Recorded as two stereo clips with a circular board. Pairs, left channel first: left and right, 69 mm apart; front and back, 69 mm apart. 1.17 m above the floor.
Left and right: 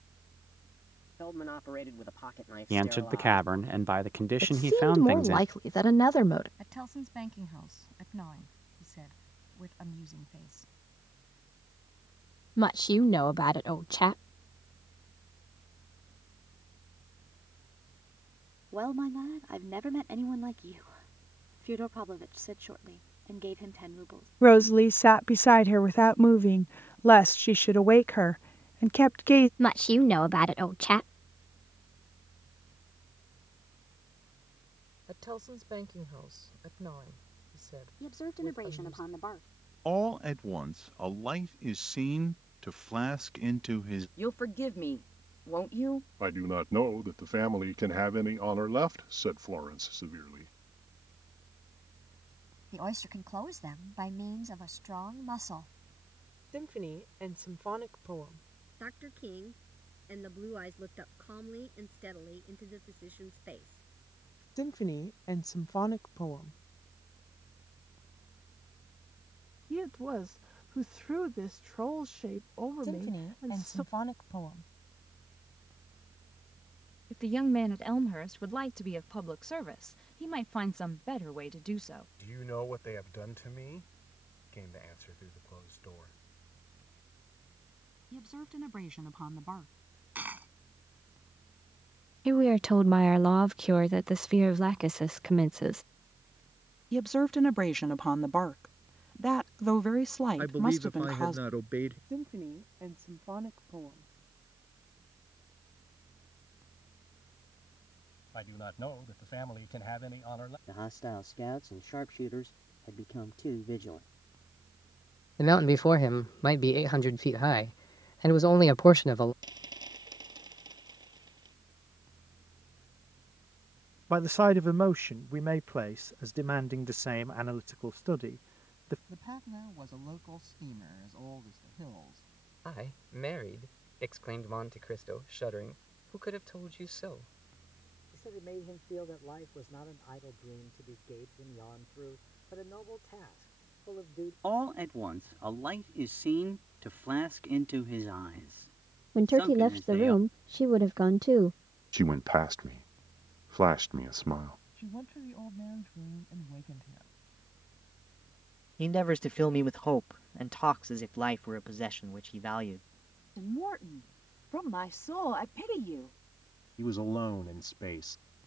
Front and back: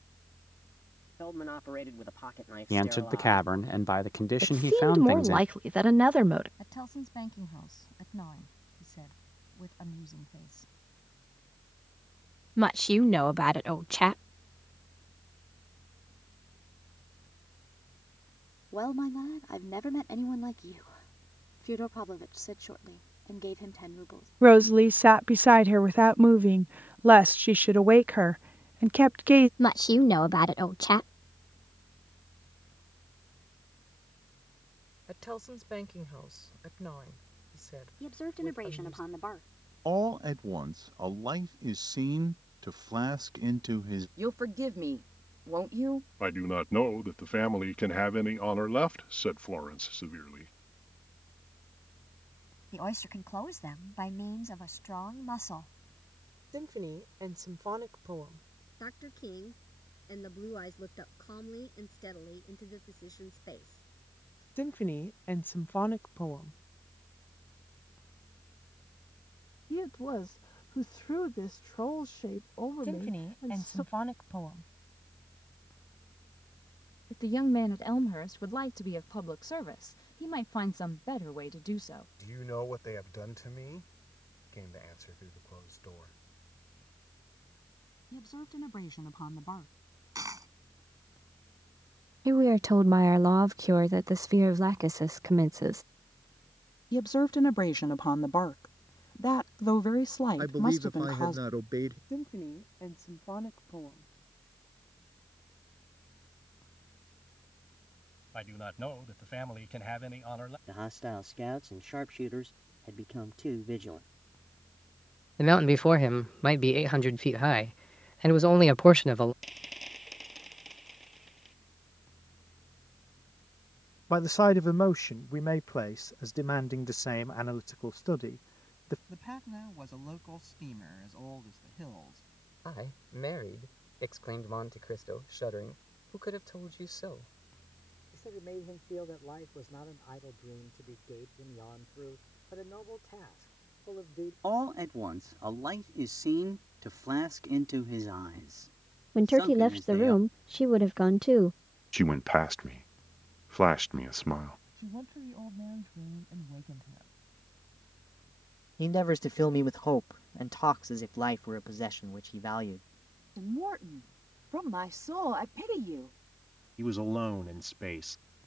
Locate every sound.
1.2 s a man speaking: 45° left
2.7 s a man speaking: 35° right
4.4 s a woman speaking: 110° left
6.6 s a woman speaking: 10° right
12.6 s a woman speaking: 85° left
18.7 s a woman speaking: 35° right
24.4 s a woman speaking: 130° left
29.6 s a woman speaking: 15° left
35.1 s a woman speaking: 95° right
38.0 s a woman speaking: 70° left
39.9 s a man speaking: 170° right
44.2 s a woman speaking: 140° left
46.2 s a man speaking: 70° right
52.7 s a woman speaking: 50° right
56.5 s a woman speaking: 160° right
58.8 s a woman speaking: 25° right
64.6 s a woman speaking: 60° left
69.7 s a woman speaking: 10° right
72.8 s a woman speaking: 65° left
77.1 s a woman speaking: 10° left
82.2 s a man speaking: 35° left
88.1 s a woman speaking: 10° right
90.2 s a dropped coin: 155° right
92.2 s a woman speaking: 170° right
96.9 s a woman speaking: 5° left
100.4 s a man speaking: 155° right
102.1 s a woman speaking: 40° right
108.3 s a man speaking: 75° left
110.7 s a man speaking: 95° left
115.4 s a man speaking: 75° left
119.4 s a rattle: 90° right
124.1 s a man speaking: 35° right
129.1 s a man speaking: 90° right
132.7 s a man speaking: 15° left
138.1 s a man speaking: 40° left
144.4 s a man speaking: 150° right
149.2 s a woman speaking: 100° right
151.9 s a man speaking: 90° right
154.8 s a woman speaking: 155° left
158.8 s a man speaking: 15° left
163.4 s a woman speaking: 140° left
166.8 s a man speaking: 90° left